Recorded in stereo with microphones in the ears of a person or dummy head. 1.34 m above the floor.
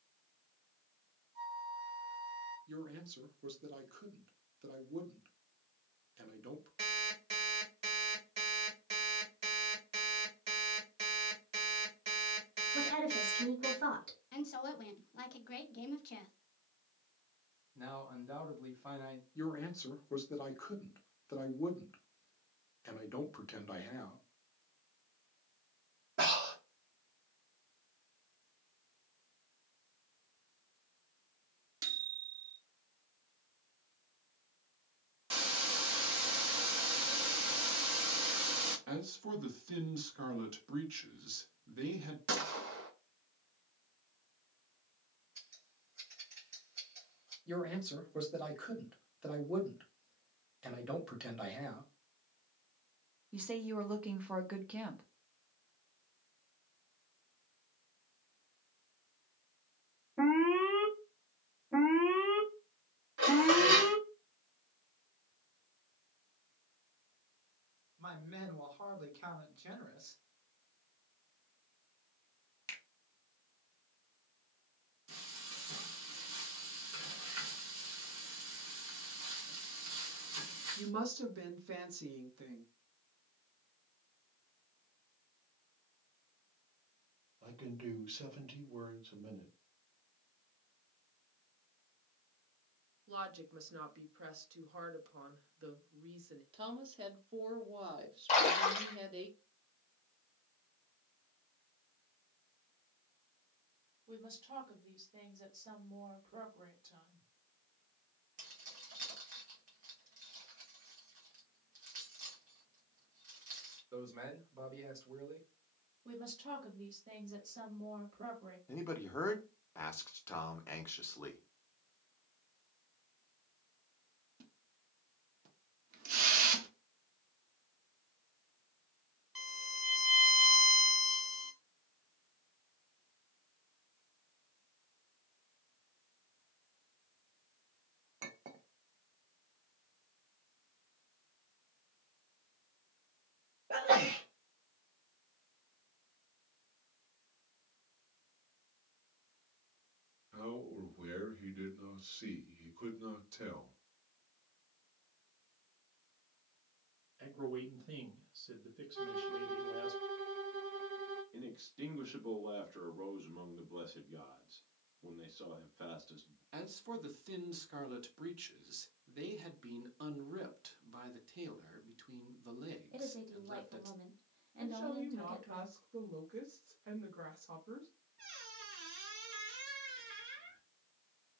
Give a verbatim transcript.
Your answer was that I couldn't, that I wouldn't, and I don't. What edifice can equal thought? And so it went, like a great game of chess. Now undoubtedly finite. Your answer was that I couldn't, that I wouldn't, and I don't pretend I have. As for the thin scarlet breeches, they had... Your answer was that I couldn't, that I wouldn't, and I don't pretend I have. You say you are looking for a good camp. My men will hardly count it generous. You must have been fancying things. I can do seventy words a minute. Logic must not be pressed too hard upon the reason. Thomas had four wives, and he had eight. We must talk of these things at some more appropriate time. Those men? Bobby asked wearily. We must talk of these things at some more appropriate. Anybody heard? Asked Tom anxiously. How or where he did not see, he could not tell. Aggravating thing, said the fixinish lady last. Inextinguishable laughter arose among the blessed gods when they saw him fast as... As for the thin scarlet breeches, they had been unripped by the tailor between the legs. It is a delightful moment. And, and shall you not ask the locusts and the grasshoppers?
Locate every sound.
1.4 s a flute: 60° right (ahead or behind), 0.9 m
2.7 s a man speaking: 60° right (ahead or behind), 0.8 m
6.8 s an alarm clock: 40° right (ahead or behind), 1.3 m
12.7 s a woman speaking: 55° right (ahead or behind), 1.9 m
14.3 s a woman speaking: 55° left (ahead or behind), 0.6 m
17.8 s a man speaking: 20° right (ahead or behind), 1.2 m
19.4 s a man speaking: 15° left (ahead or behind), 0.6 m
26.2 s breathing: 65° right (ahead or behind), 1.4 m
31.8 s a microwave: 20° right (ahead or behind), 0.5 m
35.3 s a hiss: 35° right (ahead or behind), 0.7 m
38.9 s a man speaking: 80° right, 1.0 m
42.3 s a gunshot: 75° right (ahead or behind), 0.8 m
45.4 s scissors: 40° right (ahead or behind), 1.1 m
47.5 s a man speaking: 5° right (ahead or behind), 1.0 m
53.3 s a woman speaking: 10° right (ahead or behind), 0.5 m
60.2 s an alarm: 5° right (ahead or behind), 0.7 m
63.2 s dishes clattering: 70° right (ahead or behind), 1.5 m
68.0 s a man speaking: 65° right (ahead or behind), 1.7 m
72.7 s a finger snap: 15° left (ahead or behind), 1.0 m
75.1 s frying: 80° right, 1.5 m
80.8 s a woman speaking: 85° right, 1.0 m
87.4 s a man speaking: 40° right (ahead or behind), 1.2 m
93.1 s a woman speaking: 75° right (ahead or behind), 0.7 m
96.5 s a woman speaking: 30° right (ahead or behind), 0.7 m
98.3 s a splash: 35° left (ahead or behind), 0.7 m
104.1 s a woman speaking: 50° right (ahead or behind), 1.8 m
108.4 s keys jangling: 50° right (ahead or behind), 0.9 m
113.9 s a man speaking: 15° right (ahead or behind), 0.9 m
116.0 s a woman speaking: 45° right (ahead or behind), 1.4 m
118.7 s a man speaking: 15° left (ahead or behind), 0.6 m
124.4 s a splash: 50° right (ahead or behind), 0.6 m
129.3 s a violin: 5° right (ahead or behind), 0.8 m
138.2 s a clink: 45° right (ahead or behind), 0.5 m
143.7 s a sneeze: 50° right (ahead or behind), 0.5 m
150.3 s a man speaking: 70° right (ahead or behind), 1.3 m
157.2 s a man speaking: 60° right (ahead or behind), 1.1 m
158.9 s a violin: 65° right (ahead or behind), 0.7 m
161.3 s a man speaking: 70° right (ahead or behind), 1.2 m
166.5 s a man speaking: 60° right (ahead or behind), 0.8 m
172.9 s a woman speaking: 50° right (ahead or behind), 1.0 m
174.6 s a woman speaking: 65° right (ahead or behind), 0.8 m
178.2 s a squeak: 60° right (ahead or behind), 1.2 m